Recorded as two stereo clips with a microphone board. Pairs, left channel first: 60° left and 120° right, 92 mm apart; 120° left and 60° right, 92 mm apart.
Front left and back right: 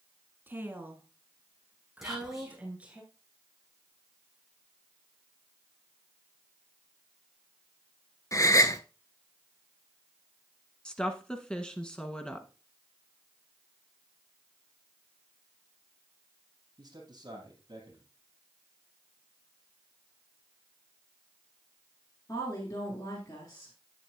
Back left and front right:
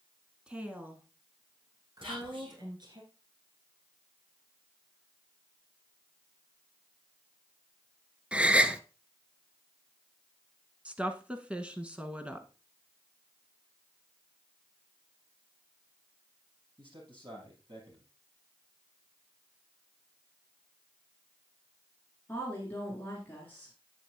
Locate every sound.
0.5 s a woman speaking: 125° right, 1.4 m; by 3.0 s 45° right, 2 m
2.0 s whispering: 30° right, 5.5 m
8.3 s a gasp: 15° left, 0.6 m
10.8 s a woman speaking: straight ahead, 1.1 m
16.8 s a man speaking: 85° right, 3.5 m
22.3 s a woman speaking: 60° left, 2.0 m